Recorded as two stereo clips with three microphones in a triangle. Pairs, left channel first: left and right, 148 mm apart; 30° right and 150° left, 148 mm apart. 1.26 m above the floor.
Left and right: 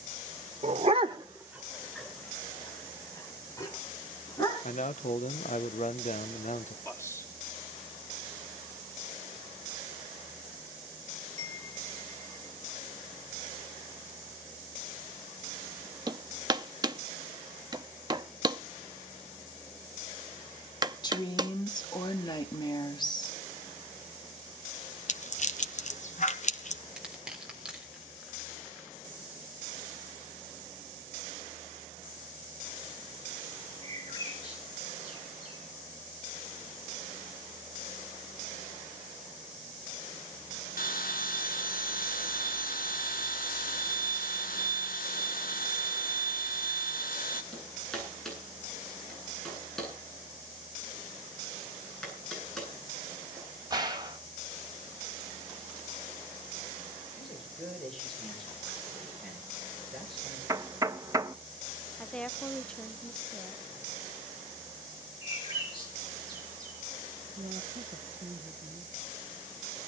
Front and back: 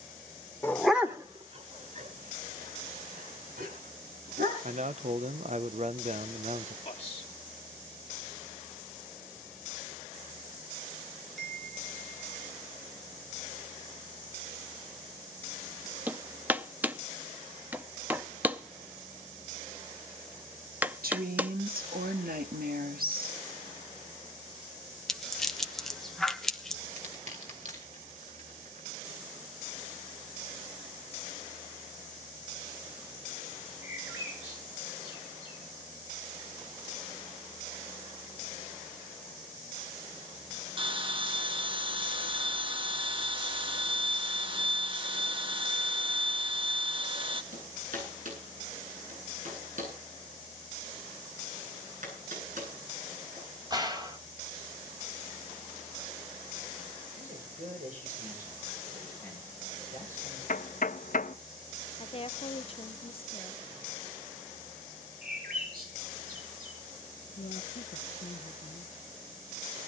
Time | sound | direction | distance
0.6 | a dog barking | 100° right | 1.3 m
4.6 | a man speaking | 120° left | 0.8 m
6.8 | a man speaking | 15° left | 2.5 m
11.4 | a chime | 120° right | 2 m
16.1 | hammering | 135° right | 0.8 m
21.0 | a woman speaking | 150° left | 1.7 m
25.1 | a rattle | 55° left | 0.9 m
27.0 | crushing | 175° right | 3.5 m
33.8 | a bird | 140° right | 5 m
40.8 | a bell | 95° left | 1.1 m
47.5 | hammering | 175° left | 8.5 m
53.7 | a gunshot | 150° right | 2 m
57.2 | a man speaking | straight behind | 6 m
60.5 | knocking | 25° right | 0.8 m
62.0 | a woman speaking | 5° left | 0.7 m
65.2 | a bird | 145° left | 6.5 m
67.4 | a woman speaking | 40° right | 0.8 m